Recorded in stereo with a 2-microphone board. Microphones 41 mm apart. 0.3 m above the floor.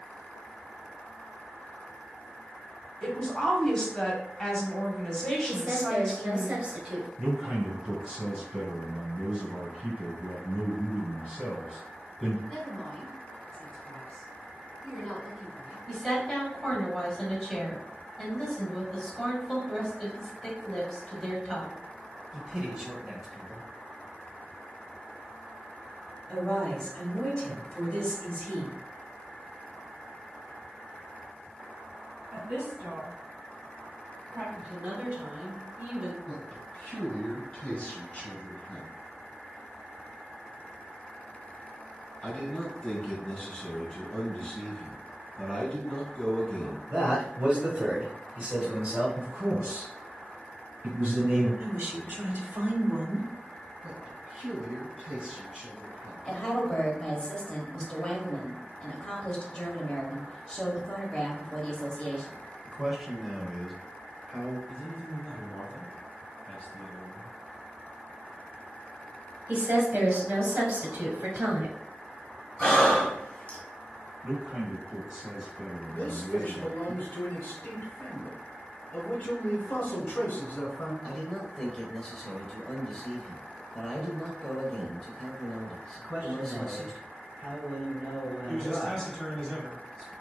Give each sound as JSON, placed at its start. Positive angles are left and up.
{"t": 3.0, "sound": "a woman speaking", "side_deg": 15, "distance_m": 1.4}
{"t": 5.5, "sound": "a woman speaking", "side_deg": -30, "distance_m": 1.6}
{"t": 7.2, "sound": "a man speaking", "side_deg": -30, "distance_m": 2.5}
{"t": 12.5, "sound": "a woman speaking", "side_deg": 0, "distance_m": 2.5}
{"t": 15.9, "sound": "a woman speaking", "side_deg": 10, "distance_m": 1.8}
{"t": 22.3, "sound": "a man speaking", "side_deg": -15, "distance_m": 1.1}
{"t": 26.3, "sound": "a woman speaking", "side_deg": 25, "distance_m": 1.4}
{"t": 32.3, "sound": "a woman speaking", "side_deg": -35, "distance_m": 1.9}
{"t": 34.5, "sound": "a woman speaking", "side_deg": -25, "distance_m": 1.9}
{"t": 36.3, "sound": "a man speaking", "side_deg": 30, "distance_m": 2.5}
{"t": 42.2, "sound": "a man speaking", "side_deg": 10, "distance_m": 2.5}
{"t": 46.9, "sound": "a man speaking", "side_deg": -30, "distance_m": 1.5}
{"t": 49.2, "sound": "a man speaking", "side_deg": -40, "distance_m": 1.7}
{"t": 51.6, "sound": "a woman speaking", "side_deg": -40, "distance_m": 1.2}
{"t": 53.8, "sound": "a man speaking", "side_deg": -25, "distance_m": 2.5}
{"t": 56.2, "sound": "a woman speaking", "side_deg": 25, "distance_m": 1.1}
{"t": 62.6, "sound": "a man speaking", "side_deg": 0, "distance_m": 0.9}
{"t": 64.7, "sound": "a man speaking", "side_deg": 25, "distance_m": 2.0}
{"t": 69.5, "sound": "a woman speaking", "side_deg": -45, "distance_m": 1.5}
{"t": 72.6, "sound": "breathing", "side_deg": 30, "distance_m": 1.7}
{"t": 74.2, "sound": "a man speaking", "side_deg": -10, "distance_m": 1.1}
{"t": 75.9, "sound": "a man speaking", "side_deg": 40, "distance_m": 1.1}
{"t": 81.0, "sound": "a man speaking", "side_deg": 10, "distance_m": 0.9}
{"t": 86.0, "sound": "a man speaking", "side_deg": -25, "distance_m": 2.5}
{"t": 88.5, "sound": "a man speaking", "side_deg": 0, "distance_m": 2.5}